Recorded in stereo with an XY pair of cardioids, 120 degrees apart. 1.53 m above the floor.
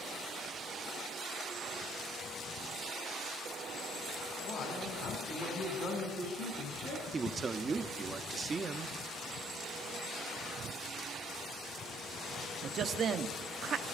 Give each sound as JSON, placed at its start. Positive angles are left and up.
{"t": 4.4, "sound": "a man speaking", "azimuth_deg": 70, "distance_m": 2.0}
{"t": 7.1, "sound": "a man speaking", "azimuth_deg": -30, "distance_m": 0.6}
{"t": 12.6, "sound": "a man speaking", "azimuth_deg": -50, "distance_m": 0.7}